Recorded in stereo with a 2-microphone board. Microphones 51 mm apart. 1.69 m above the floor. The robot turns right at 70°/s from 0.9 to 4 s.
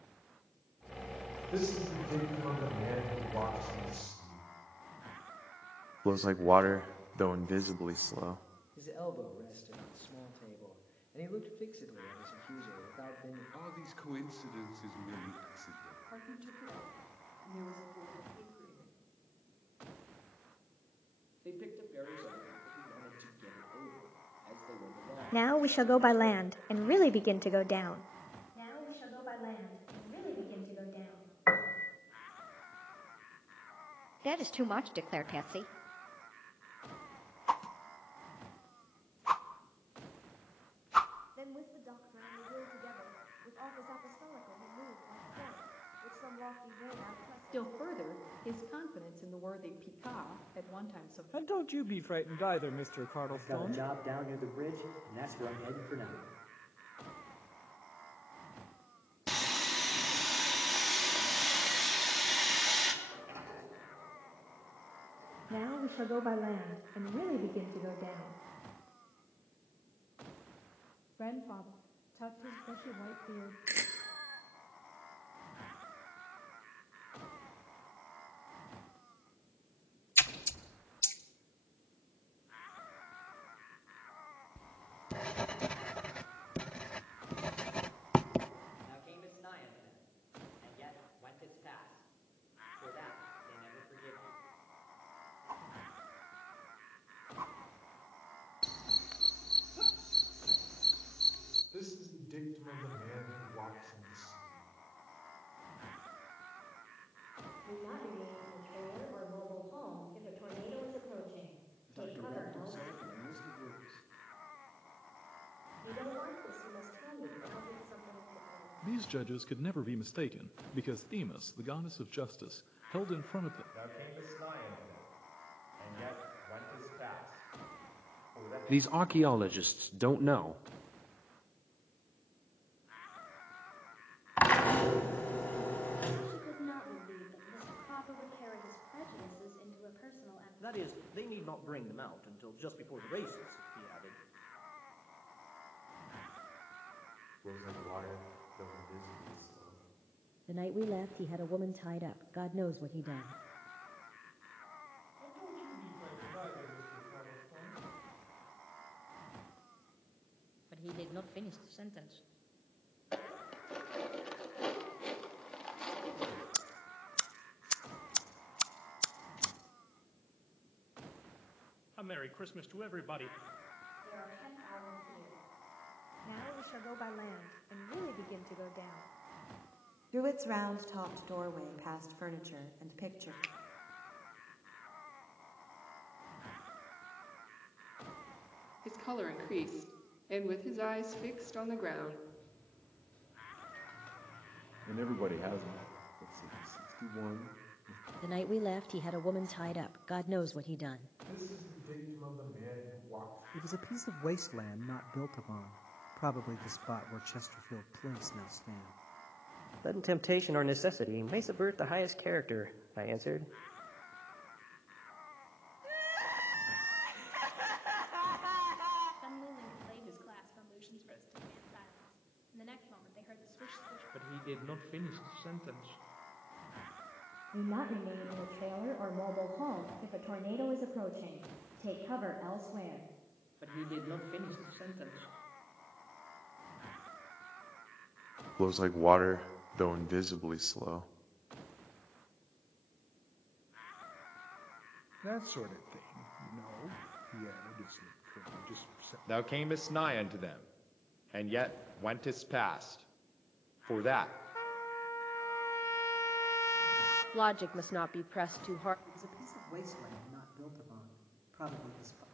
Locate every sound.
1.5 s a man speaking: 160° right, 8 m; by 4.4 s 15° left, 8 m
6.0 s a man speaking: 45° right (ahead or behind), 0.7 m
8.8 s a man speaking: 30° left (ahead or behind), 3.5 m
13.5 s a man speaking: centre (ahead or behind), 3 m
16.1 s a woman speaking: 25° right (ahead or behind), 5 m
21.4 s a man speaking: 40° right (ahead or behind), 4 m
25.3 s a woman speaking: 55° left (ahead or behind), 0.7 m
28.6 s a woman speaking: 65° left (ahead or behind), 9.5 m
31.5 s a piano: 50° left (ahead or behind), 1.4 m
34.2 s a woman speaking: 25° right (ahead or behind), 0.9 m
37.5 s a whoosh: 10° left (ahead or behind), 1.1 m
41.4 s a woman speaking: 70° right (ahead or behind), 3 m
47.5 s a woman speaking: 20° left (ahead or behind), 3.5 m
51.3 s a man speaking: 60° left (ahead or behind), 0.7 m
53.3 s a man speaking: 65° right (ahead or behind), 4 m
59.3 s sawing: centre (ahead or behind), 3.5 m
63.0 s a sliding door: 60° right (ahead or behind), 7 m
65.5 s a woman speaking: 65° right (ahead or behind), 2.5 m
71.2 s a woman speaking: 75° left (ahead or behind), 1.3 m
73.7 s a bicycle bell: 55° right (ahead or behind), 2 m
80.2 s a splash: 55° left (ahead or behind), 0.8 m
84.6 s writing: 20° left (ahead or behind), 0.5 m
88.8 s a man speaking: 35° left (ahead or behind), 7 m
95.5 s a whoosh: 65° right (ahead or behind), 2.5 m
98.6 s a dog barking: 10° left (ahead or behind), 1.5 m
101.7 s a man speaking: 5° right (ahead or behind), 6.5 m
107.7 s a woman speaking: 10° left (ahead or behind), 6.5 m
111.9 s a man speaking: 15° left (ahead or behind), 4 m
115.8 s a woman speaking: 70° right (ahead or behind), 9 m
118.8 s a man speaking: 25° left (ahead or behind), 0.6 m
123.7 s a man speaking: 70° right (ahead or behind), 7.5 m
128.7 s a man speaking: 40° right (ahead or behind), 0.6 m
134.4 s a drill: 35° left (ahead or behind), 5 m
136.2 s a woman speaking: 45° left (ahead or behind), 4.5 m
140.6 s a man speaking: 55° left (ahead or behind), 2 m
147.4 s a man speaking: 45° right (ahead or behind), 5.5 m
150.5 s a woman speaking: 45° right (ahead or behind), 0.8 m
155.2 s a man speaking: 30° right (ahead or behind), 9.5 m
160.7 s a woman speaking: 10° right (ahead or behind), 2 m
163.1 s dishes clattering: 15° left (ahead or behind), 2 m
166.6 s ticking: 25° left (ahead or behind), 0.5 m
172.0 s a man speaking: 15° left (ahead or behind), 2.0 m
174.0 s a woman speaking: 30° right (ahead or behind), 7.5 m
176.2 s a woman speaking: 75° left (ahead or behind), 1.8 m
180.1 s a woman speaking: 70° right (ahead or behind), 2.5 m
183.4 s a finger snap: 5° right (ahead or behind), 0.8 m
188.8 s a woman speaking: 5° left (ahead or behind), 3.5 m
192.2 s a microwave: 35° left (ahead or behind), 4.5 m
194.9 s a man speaking: 60° right (ahead or behind), 2.5 m
198.2 s a woman speaking: 20° left (ahead or behind), 0.6 m
201.3 s a man speaking: 50° right (ahead or behind), 9 m
203.5 s a man speaking: 80° left, 0.6 m
209.8 s a man speaking: 80° right, 0.8 m
215.8 s crying: 55° right (ahead or behind), 1.5 m
219.2 s a woman speaking: 15° left (ahead or behind), 4 m
224.1 s a woman speaking: 30° right (ahead or behind), 2 m
227.5 s a woman speaking: 60° right (ahead or behind), 3 m
233.6 s a woman speaking: 40° right (ahead or behind), 4 m
238.6 s a man speaking: 10° right (ahead or behind), 0.7 m
245.2 s a man speaking: 45° right (ahead or behind), 1.3 m
249.3 s a man speaking: 5° left (ahead or behind), 0.9 m
254.6 s a trumpet: 85° left, 1.3 m
257.3 s a woman speaking: 30° left (ahead or behind), 0.5 m
259.1 s a man speaking: 80° right, 4 m